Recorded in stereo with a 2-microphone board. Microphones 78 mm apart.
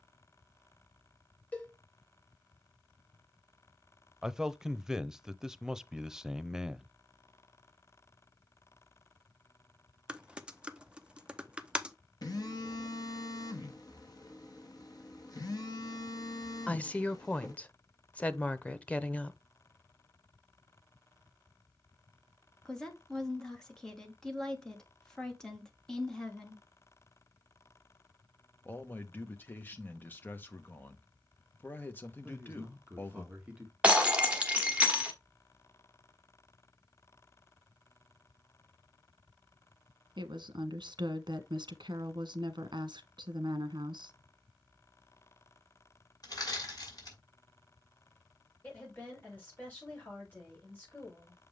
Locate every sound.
1.5 s a cowbell: 20° left (ahead or behind), 2.5 m
4.2 s a man speaking: 5° right (ahead or behind), 0.5 m
10.1 s typing on a keyboard: 15° right (ahead or behind), 0.7 m
12.2 s a phone buzzing: 55° left (ahead or behind), 1.2 m
16.7 s a woman speaking: 20° left (ahead or behind), 0.7 m
22.6 s a woman speaking: 5° left (ahead or behind), 1.8 m
28.6 s a man speaking: 25° left (ahead or behind), 1.1 m
32.2 s a man speaking: 20° right (ahead or behind), 1.5 m
33.8 s breaking glass: 15° right (ahead or behind), 1.4 m
40.2 s a woman speaking: 75° right (ahead or behind), 1.0 m
46.2 s crushing: 50° left (ahead or behind), 4 m
48.6 s a woman speaking: 25° left (ahead or behind), 5.5 m